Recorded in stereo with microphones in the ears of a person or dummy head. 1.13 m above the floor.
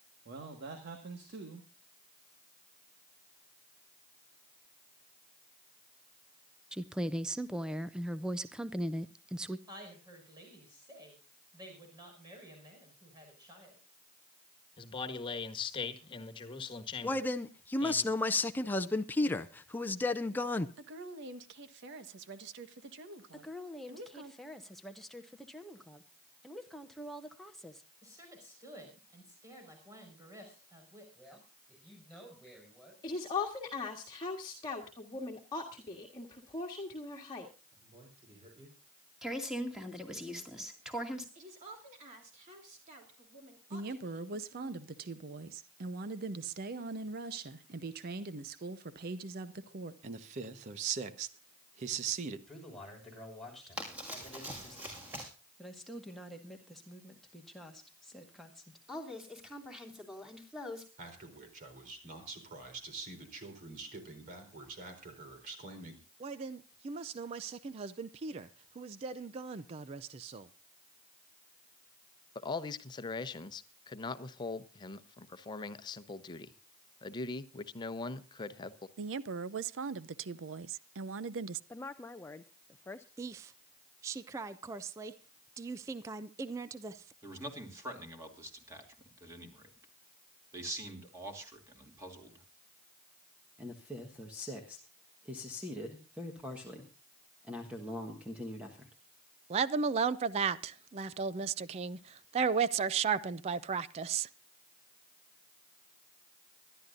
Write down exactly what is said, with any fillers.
Well, that happens too. She played a simple air, and her voice accompanied it in sweet. I have heard ladies say they would not marry a man who had a child. His body lay in state in the Jerusalem chamber. Why then, you and must know my second husband, Peter, who is dead and gone. A girl named Kate Ferris has registered for the German club. A girl named Kate gone... Ferris has registered for the German club, and we've gone through all the classes. The servant stood and stared like one bereft of wit. Well, if you know where he was. It is often asked how stout a woman ought to be in proportion to her height. Boy, did he hurt you? Carrie soon found that it was useless. Tore him. It is often asked how stout a woman ought. The emperor was fond of the two boys and wanted them to stay on in Russia and be trained in the school for pages of the court. And the fifth or sixth, he seceded. Through the water, the girl watched him. But I still do not admit this movement to be just, said Constantine. All this is comprehensible and flows. After which I was not surprised to see the children skipping backwards after her, exclaiming, Why then, you must know my second husband, Peter, who is dead and gone, God rest his soul. But all these considerations could not withhold him from performing a simple duty, a duty which no one could have. The emperor was fond of the two boys and wanted them to. But mark my words, the first thief, she cried coarsely. Do you think I'm ignorant of the... Th there was nothing threatening about this detachment, at any rate. They seemed awestricken and puzzled. And the fifth or sixth, he seceded very partially, and after long continued effort. Let them alone for that, laughed old Mister King. Their wits are sharpened by practice.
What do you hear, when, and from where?
0.2 s a man speaking: 55° right (ahead or behind), 1.9 m
6.7 s a woman speaking: centre (ahead or behind), 0.5 m
9.7 s a woman speaking: 25° right (ahead or behind), 6.5 m
14.8 s a man speaking: 30° left (ahead or behind), 1.7 m
17.0 s a man speaking: 15° left (ahead or behind), 0.5 m
20.8 s a woman speaking: 65° right (ahead or behind), 1.5 m
23.3 s a woman speaking: 5° left (ahead or behind), 0.9 m
28.0 s a woman speaking: 20° right (ahead or behind), 5.5 m
31.1 s a man speaking: 5° right (ahead or behind), 5.5 m
33.0 s a woman speaking: 25° left (ahead or behind), 1.6 m
37.7 s a man speaking: 30° right (ahead or behind), 4.5 m
39.2 s a woman speaking: 5° right (ahead or behind), 2.5 m
41.4 s a woman speaking: 40° right (ahead or behind), 3 m
43.7 s a woman speaking: 45° right (ahead or behind), 0.9 m
50.0 s a man speaking: 45° right (ahead or behind), 1.3 m
52.5 s a man speaking: centre (ahead or behind), 6 m
53.8 s running footsteps: 10° right (ahead or behind), 3 m; by 55.2 s 15° right (ahead or behind), 4 m
55.6 s a woman speaking: centre (ahead or behind), 1.9 m
58.9 s a woman speaking: 5° right (ahead or behind), 3.5 m
61.0 s a man speaking: 45° right (ahead or behind), 4 m
66.2 s a man speaking: 35° right (ahead or behind), 0.5 m
72.3 s a man speaking: 30° left (ahead or behind), 0.9 m
79.0 s a woman speaking: 65° right (ahead or behind), 0.7 m
81.7 s a woman speaking: 15° left (ahead or behind), 0.5 m
83.2 s a woman speaking: 15° right (ahead or behind), 0.5 m
87.2 s a man speaking: 15° right (ahead or behind), 2.5 m
93.6 s a man speaking: 5° right (ahead or behind), 1.5 m
99.5 s a woman speaking: 30° right (ahead or behind), 0.6 m